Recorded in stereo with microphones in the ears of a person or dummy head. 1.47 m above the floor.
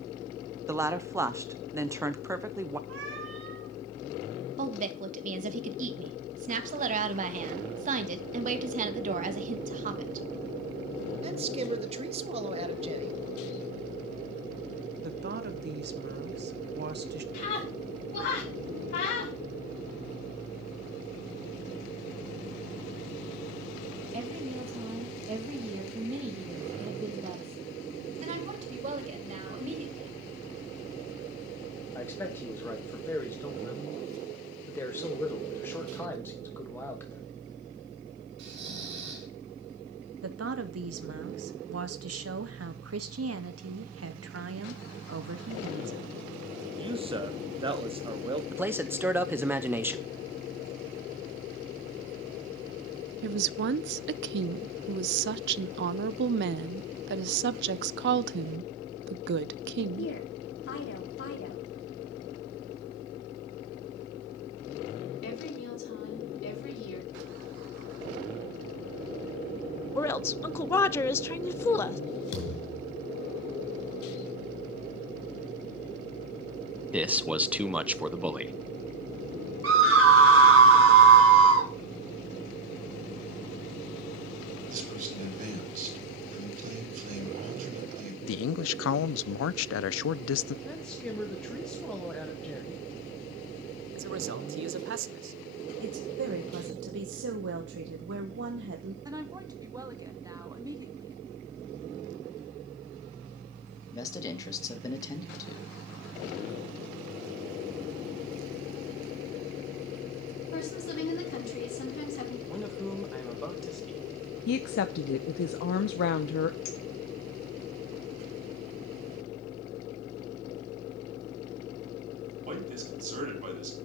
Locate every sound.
0.7 s a woman speaking: 20° right (ahead or behind), 0.6 m
2.9 s a cat meowing: 65° right (ahead or behind), 3 m
4.6 s a woman speaking: 40° right (ahead or behind), 1.4 m
11.2 s a man speaking: 30° right (ahead or behind), 1.3 m
15.0 s a woman speaking: 55° right (ahead or behind), 0.9 m
17.3 s a scream: 50° left (ahead or behind), 5.5 m
24.1 s a woman speaking: 30° right (ahead or behind), 2 m
28.2 s a woman speaking: 35° right (ahead or behind), 3 m
31.9 s a man speaking: 10° left (ahead or behind), 2 m
38.4 s snoring: 60° right (ahead or behind), 4.5 m
40.2 s a woman speaking: 85° right, 0.8 m
46.8 s a man speaking: 30° right (ahead or behind), 0.7 m
48.5 s a man speaking: 15° right (ahead or behind), 0.7 m
53.2 s a woman speaking: 60° right (ahead or behind), 0.6 m
60.0 s a woman speaking: 60° left (ahead or behind), 2.5 m
65.2 s a woman speaking: 90° left, 4.5 m
70.0 s a woman speaking: 20° left (ahead or behind), 0.5 m
72.3 s a thud: 80° left, 6.5 m
76.9 s a man speaking: centre (ahead or behind), 0.5 m
79.6 s a scream: 80° right, 2.5 m
84.7 s a man speaking: 45° right (ahead or behind), 4 m
88.2 s a man speaking: 80° left, 0.5 m
90.7 s a man speaking: centre (ahead or behind), 0.9 m
94.0 s a man speaking: 75° right (ahead or behind), 0.6 m
95.8 s a woman speaking: 65° right (ahead or behind), 1.1 m
99.0 s a woman speaking: 20° right (ahead or behind), 1.1 m
103.9 s a man speaking: 30° left (ahead or behind), 1.7 m
110.5 s a woman speaking: 55° left (ahead or behind), 5 m
112.5 s a man speaking: 5° right (ahead or behind), 1.8 m
114.5 s a woman speaking: 55° left (ahead or behind), 0.6 m
116.7 s a clink: 85° left, 3.5 m
122.5 s a man speaking: 40° right (ahead or behind), 3.5 m